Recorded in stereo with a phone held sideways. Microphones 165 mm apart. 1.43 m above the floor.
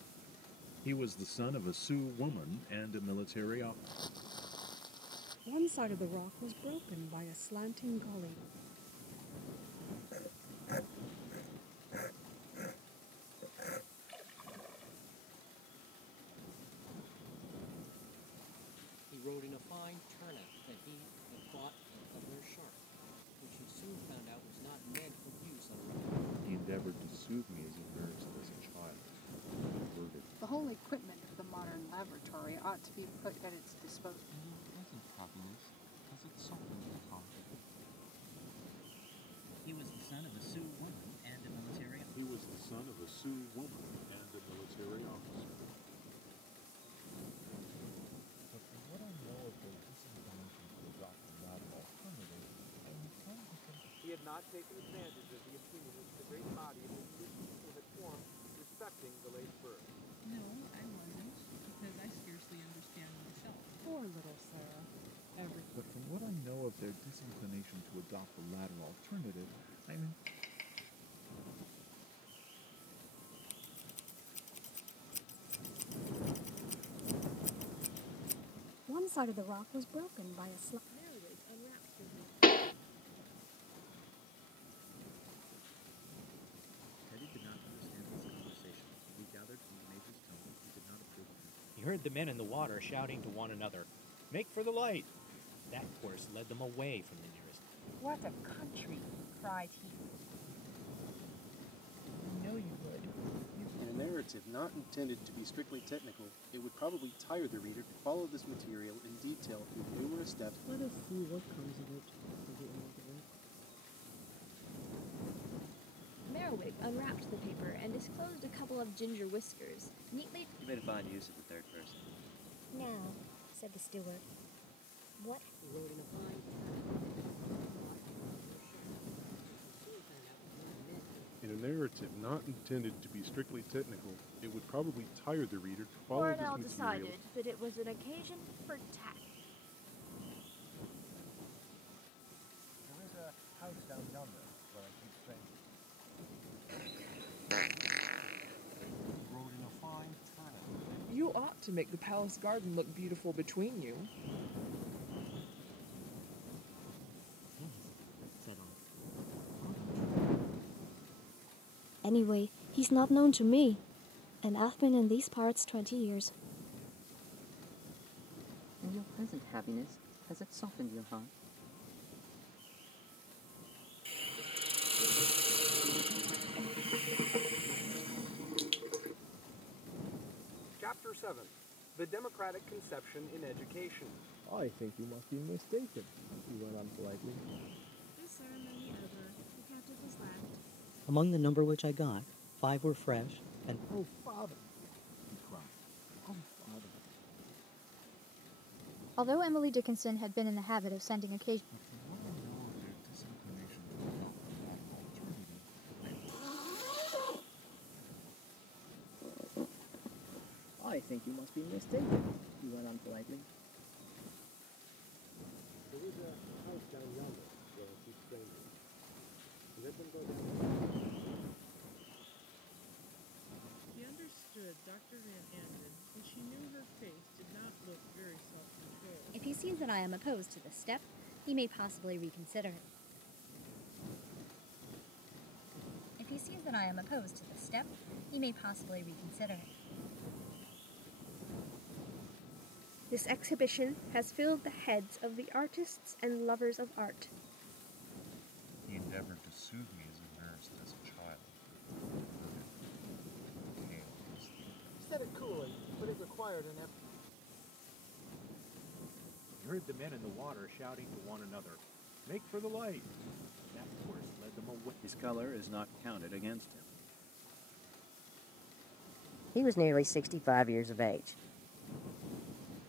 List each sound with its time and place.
0.8 s a man speaking: 75° left (ahead or behind)
3.8 s crumpling: 25° left (ahead or behind)
5.5 s a woman speaking: 55° right (ahead or behind)
10.1 s sawing: 85° left
14.1 s a splash: 5° left (ahead or behind)
19.1 s a man speaking: 70° left (ahead or behind)
24.9 s a finger snap: 75° left (ahead or behind)
26.4 s a man speaking: 70° right (ahead or behind)
30.4 s a woman speaking: 25° left (ahead or behind)
34.3 s a man speaking: 35° left (ahead or behind)
39.6 s a man speaking: 85° left
42.1 s a man speaking: 30° left (ahead or behind)
48.5 s a man speaking: 35° left (ahead or behind)
54.0 s a man speaking: 10° left (ahead or behind)
60.2 s a woman speaking: 85° left
63.8 s a woman speaking: 40° right (ahead or behind)
65.8 s a man speaking: 80° right
70.3 s tapping: 50° left (ahead or behind)
73.5 s scissors: 45° left (ahead or behind)
78.9 s a woman speaking: 30° right (ahead or behind)
80.9 s a woman speaking: 50° left (ahead or behind)
82.4 s a pop: 60° left (ahead or behind)
87.1 s a man speaking: 85° left
91.8 s a man speaking: 50° left (ahead or behind)
98.0 s a woman speaking: 10° left (ahead or behind)
102.2 s a woman speaking: 65° left (ahead or behind)
103.8 s a man speaking: 25° left (ahead or behind)
110.7 s a woman speaking: 30° left (ahead or behind)
116.3 s a woman speaking: 75° left (ahead or behind)
120.6 s a man speaking: 85° left
122.7 s a woman speaking: 50° left (ahead or behind)
125.6 s a man speaking: 85° left
131.4 s a man speaking: 10° right (ahead or behind)
136.1 s a woman speaking: 15° right (ahead or behind)
142.8 s a man speaking: 10° right (ahead or behind)
146.7 s a bird: 70° right (ahead or behind)
149.2 s a man speaking: 20° left (ahead or behind)
151.1 s a woman speaking: 65° right (ahead or behind)
157.6 s a man speaking: 40° left (ahead or behind)
162.0 s a woman speaking: 35° left (ahead or behind)
168.8 s a man speaking: 25° right (ahead or behind)
174.1 s a hiss: 35° right (ahead or behind)
180.8 s a man speaking: 15° left (ahead or behind)
184.5 s a man speaking: 50° right (ahead or behind)
188.2 s a woman speaking: 80° left
191.1 s a man speaking: 40° left (ahead or behind)
193.9 s a man speaking: 30° left (ahead or behind)
199.2 s a woman speaking: 25° right (ahead or behind)
201.7 s a man speaking: 80° left
206.3 s a zipper: 35° left (ahead or behind)
210.8 s a man speaking: 55° left (ahead or behind)
215.8 s a man speaking: 85° left
223.9 s a woman speaking: 55° left (ahead or behind)
229.3 s a woman speaking: 60° right (ahead or behind)
236.2 s a woman speaking: 90° left
243.1 s a woman speaking: 65° right (ahead or behind)
248.9 s a man speaking: 85° left
255.0 s a man speaking: 30° left (ahead or behind)
259.6 s a man speaking: 15° right (ahead or behind)
265.0 s a man speaking: 15° right (ahead or behind)
269.6 s a man speaking: 15° left (ahead or behind)